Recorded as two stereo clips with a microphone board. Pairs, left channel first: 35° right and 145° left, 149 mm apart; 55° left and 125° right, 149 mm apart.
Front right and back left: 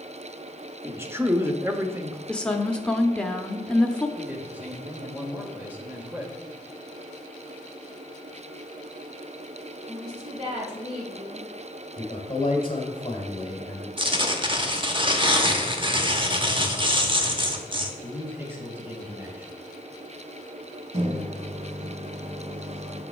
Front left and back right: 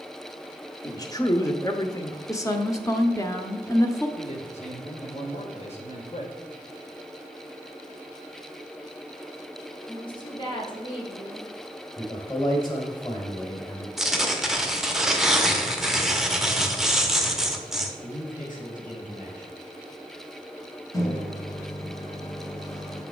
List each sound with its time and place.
0.8 s a man speaking: 90° left, 0.8 m
2.3 s a woman speaking: 40° left, 0.7 m
4.2 s a man speaking: 70° left, 1.4 m
9.9 s a woman speaking: 110° left, 2.5 m
12.0 s a man speaking: 5° left, 1.9 m
14.0 s tearing paper: 150° left, 0.8 m
18.0 s a man speaking: 70° left, 3 m
20.9 s a microwave: 115° left, 1.1 m